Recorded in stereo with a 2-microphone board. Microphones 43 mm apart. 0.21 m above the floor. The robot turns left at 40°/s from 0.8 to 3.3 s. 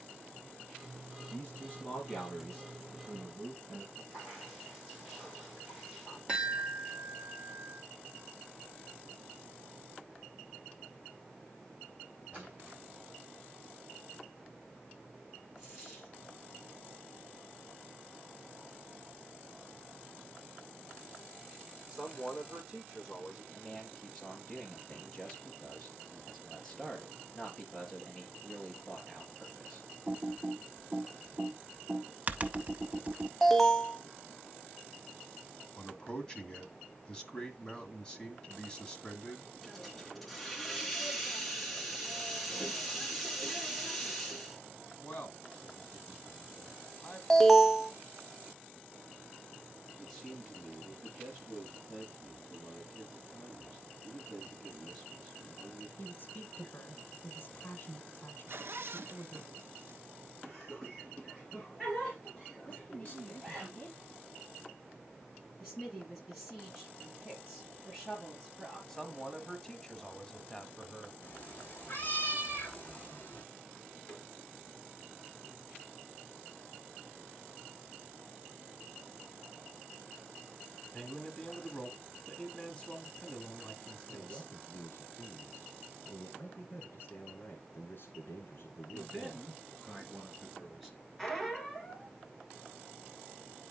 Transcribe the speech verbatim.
These two small galleries between the roof and the Some one of her teachers always... A man keeps on doing a thing just because he has got started, not because of any really thought-out purpose. On approaching it, this great mountain seemed to be suspended well. It seemed to me that the best way to thank you for my attentive kindness would have been to give Mistress a hug. He would speak to her with his passionate touch before he... The smithy was besieged for picks, for shovels, for... Some one of her teachers always looked out for her. Dangling at the end of the rope, the ape-man swung pendulum like in space. You're welcome to be entertained. Only it might be better to stay all night than risk the dangers of the woods. But then, cried one of the girls,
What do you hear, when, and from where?
1.3 s a man speaking: 45° left, 6 m; by 4.0 s 35° right, 6 m
4.1 s dripping: 15° right (ahead or behind), 8 m
6.3 s a chime: 20° right (ahead or behind), 2.5 m
12.3 s a splash: 25° right (ahead or behind), 6 m
15.6 s a dropped coin: 20° right (ahead or behind), 6.5 m
21.9 s a man speaking: 20° right (ahead or behind), 6.5 m
23.5 s a man speaking: 5° left (ahead or behind), 4 m
30.1 s typing on a keyboard: 35° right (ahead or behind), 0.6 m
33.4 s an alarm: 5° left (ahead or behind), 0.8 m
35.8 s a man speaking: 15° left (ahead or behind), 1.7 m
39.6 s a hiss: centre (ahead or behind), 3 m
45.0 s a man speaking: 35° left (ahead or behind), 1.4 m
47.3 s an alarm: centre (ahead or behind), 0.7 m
50.0 s a man speaking: 5° right (ahead or behind), 5.5 m
56.0 s a woman speaking: 45° left (ahead or behind), 1.8 m
58.5 s a zipper: 60° right (ahead or behind), 0.5 m
60.4 s laughter: 5° right (ahead or behind), 3 m
62.6 s a woman speaking: 25° left (ahead or behind), 2.5 m
65.6 s a woman speaking: 5° right (ahead or behind), 4.5 m
68.9 s a man speaking: 10° left (ahead or behind), 1.1 m
71.2 s a cat meowing: 40° left (ahead or behind), 1.5 m
74.1 s a cupboard door: 30° left (ahead or behind), 3.5 m
80.9 s a man speaking: 20° left (ahead or behind), 1.7 m
84.1 s a man speaking: 55° left (ahead or behind), 2.5 m
88.9 s a man speaking: 5° right (ahead or behind), 3 m
91.2 s a squeak: 5° left (ahead or behind), 1.6 m